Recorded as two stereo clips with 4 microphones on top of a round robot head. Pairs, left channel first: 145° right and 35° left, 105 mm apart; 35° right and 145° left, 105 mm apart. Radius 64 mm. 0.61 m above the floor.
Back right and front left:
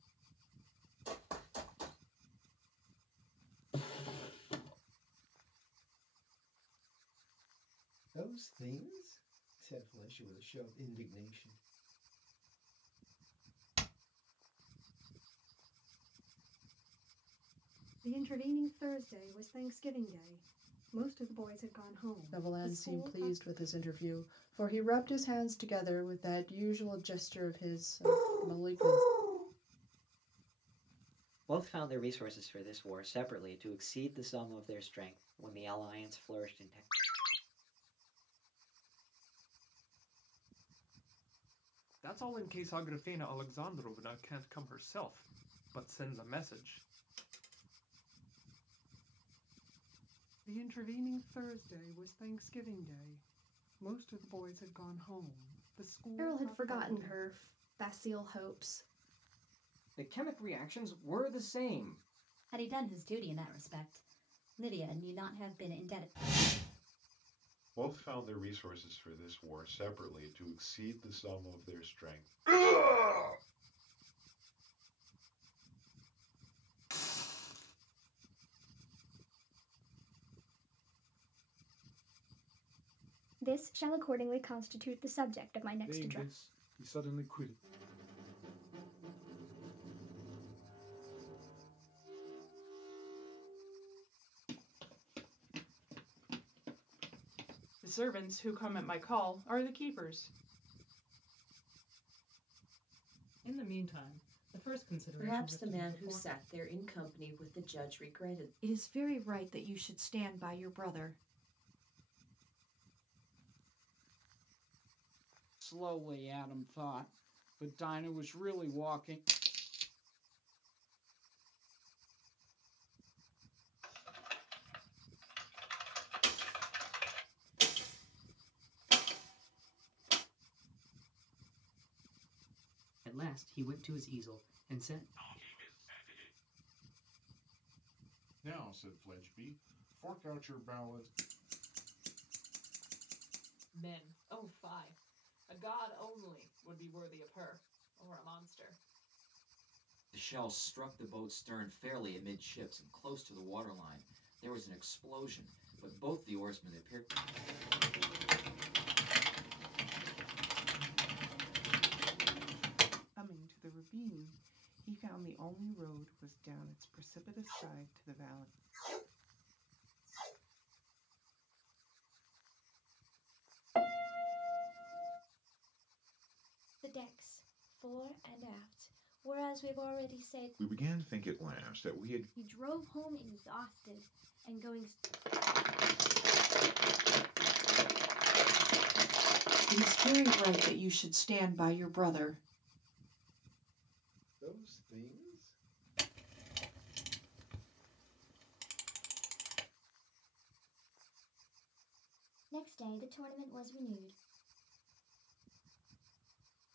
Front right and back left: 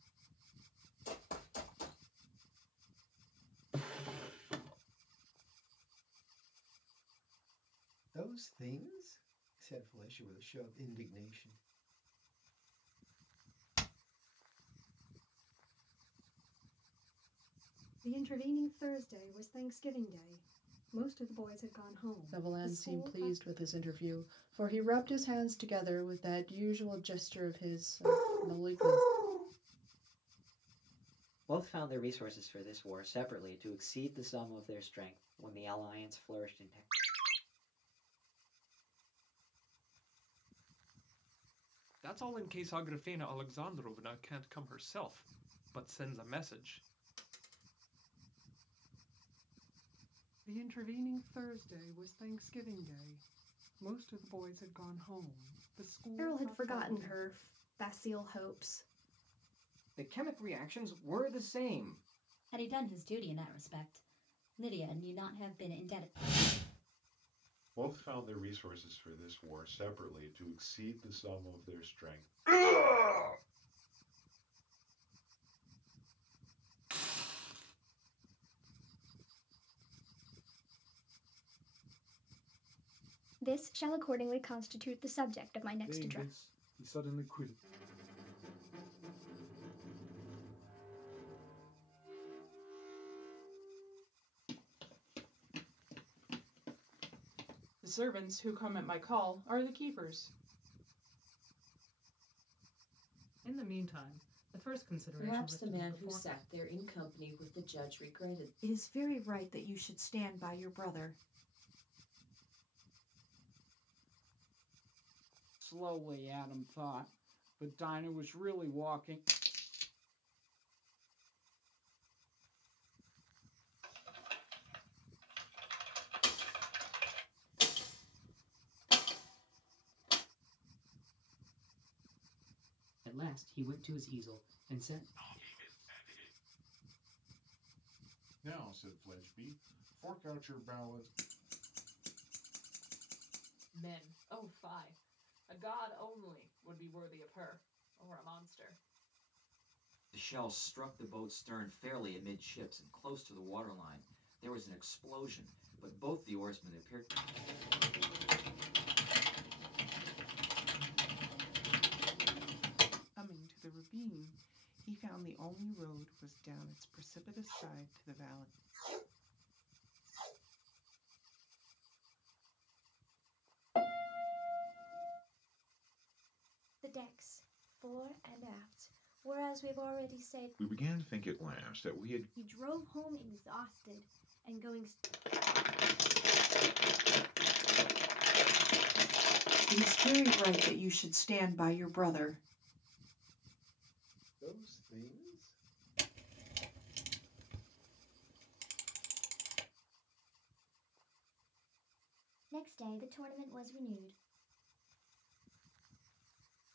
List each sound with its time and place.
1.1 s running footsteps: 45° right, 1.2 m
3.7 s a drawer: 135° right, 0.5 m
8.1 s a man speaking: 120° right, 1.4 m
13.8 s hammering: 30° left, 1.4 m
18.0 s a woman speaking: 20° right, 1.0 m
22.3 s a woman speaking: 170° left, 0.7 m
28.0 s a bird: 60° left, 0.5 m
31.5 s a man speaking: 60° right, 1.2 m
36.9 s a ringtone: 170° left, 0.5 m
42.0 s a man speaking: 135° right, 0.6 m
47.2 s a dropped coin: 20° left, 0.9 m
50.5 s a woman speaking: 175° right, 0.5 m
56.2 s a woman speaking: 15° left, 0.7 m
60.0 s a man speaking: 155° right, 1.3 m
62.5 s a woman speaking: 30° right, 1.0 m
66.2 s a whoosh: 60° right, 1.7 m
67.8 s a man speaking: 120° left, 1.0 m
72.5 s a scream: 25° left, 1.6 m
76.9 s a hiss: 145° right, 0.5 m
83.4 s a woman speaking: 45° left, 0.5 m
85.9 s a man speaking: 55° right, 1.1 m
87.6 s a squeak: 70° left, 0.7 m
94.5 s running footsteps: 80° right, 1.2 m; by 97.6 s 25° left, 1.2 m
97.8 s a woman speaking: 145° left, 0.9 m
103.4 s a woman speaking: 130° right, 1.3 m
105.2 s a woman speaking: 70° right, 1.3 m
108.6 s a woman speaking: 30° right, 0.5 m
115.6 s a woman speaking: 130° left, 0.5 m
119.3 s a crack: 30° left, 0.7 m
123.8 s typing on a keyboard: 130° left, 0.8 m
126.2 s a pop: 15° left, 0.8 m
133.1 s a man speaking: 115° left, 1.1 m
135.2 s whispering: 80° right, 1.1 m
138.4 s a man speaking: 105° left, 1.2 m
141.2 s scissors: 35° left, 0.5 m
143.7 s a woman speaking: 85° right, 1.3 m
150.1 s a man speaking: 10° left, 1.5 m
157.1 s typing on a keyboard: 50° right, 0.9 m
163.2 s a woman speaking: 50° left, 0.6 m
167.5 s tape being pulled: 130° left, 0.9 m
173.8 s a piano: 55° right, 0.6 m
176.8 s a woman speaking: 165° right, 0.7 m
180.6 s a man speaking: 30° left, 0.5 m
182.4 s a woman speaking: 170° left, 0.5 m
185.0 s crumpling: 20° right, 0.6 m
189.7 s a woman speaking: 25° left, 0.9 m
194.4 s a man speaking: 15° left, 1.1 m
196.0 s a camera shutter: 120° left, 0.6 m
202.5 s a woman speaking: 145° right, 1.1 m